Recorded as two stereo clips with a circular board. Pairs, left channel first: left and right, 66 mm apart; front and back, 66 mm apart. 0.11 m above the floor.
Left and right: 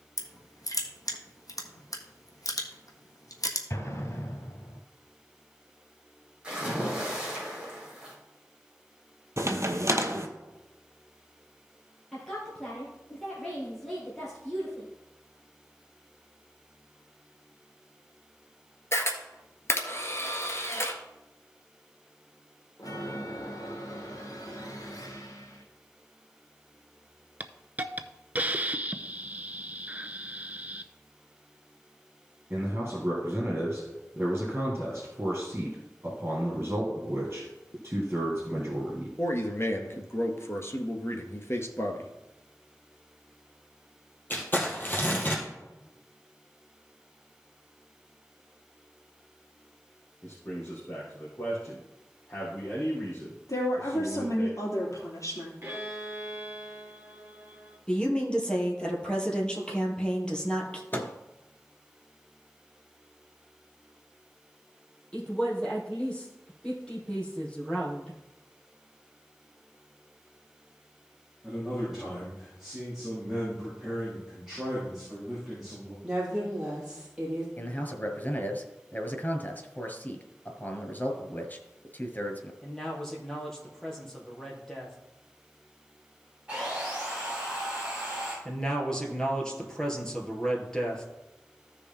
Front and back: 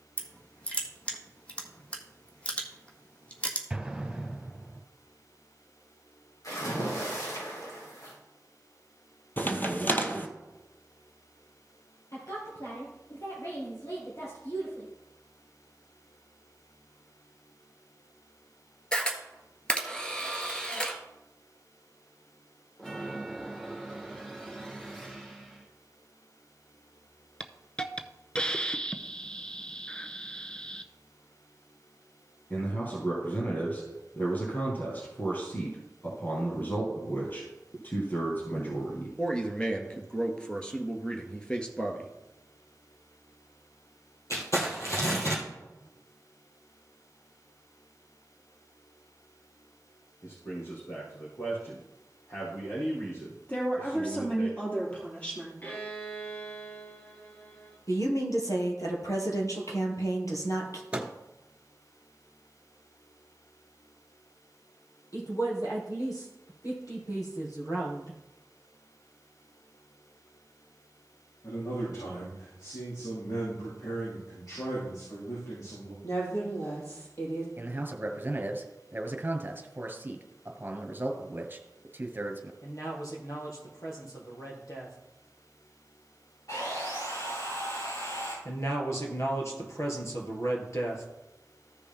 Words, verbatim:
I've got the platter. That rain has laid the dust beautifully. In the House of Representatives, there was a contest for a seat, upon the result of which the two-thirds majority, or either man, could grope for a suitable greeting. He faced Bobby. This brings us back to the question, have we any reason? There were ever so many other punishments. Do you mean to say that a presidential campaign does not... It was at least fifty paces round. At another time, seeing some men preparing a contrivance for lifting some... Nevertheless, it is... In the House of Representatives, there was a contest for a seat, upon the result of which the two-thirds... And now was acknowledged the presence of the Red Death. And now was acknowledged the presence of the Red Death.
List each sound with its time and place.
0.2 s crushing: 70° left, 1.5 m
3.7 s an explosion: 105° left, 2 m
6.4 s a splash: 20° right, 4.5 m
9.4 s a crack: 55° right, 1.0 m
12.1 s a woman speaking: 5° left, 3 m
18.9 s a camera shutter: 70° left, 1.5 m
22.8 s a chime: 80° left, 2.5 m
27.4 s a hiss: 55° right, 0.6 m
32.5 s a man speaking: 45° right, 3 m
39.2 s a man speaking: 70° left, 1.6 m
44.3 s crumpling: 30° left, 3 m
50.2 s a man speaking: 30° left, 3.5 m
53.5 s a woman speaking: 70° left, 3.5 m
55.6 s a violin: 50° right, 2.5 m
57.9 s a woman speaking: 15° left, 2.5 m
60.9 s a microwave: 125° left, 1.1 m
65.1 s a woman speaking: 15° left, 4 m
71.4 s a man speaking: 5° right, 5 m
76.0 s a woman speaking: 15° right, 3 m
77.6 s a man speaking: 135° left, 1.4 m
82.6 s a man speaking: 10° left, 3 m
86.5 s sawing: 20° right, 5.5 m
88.5 s a man speaking: 10° left, 2.5 m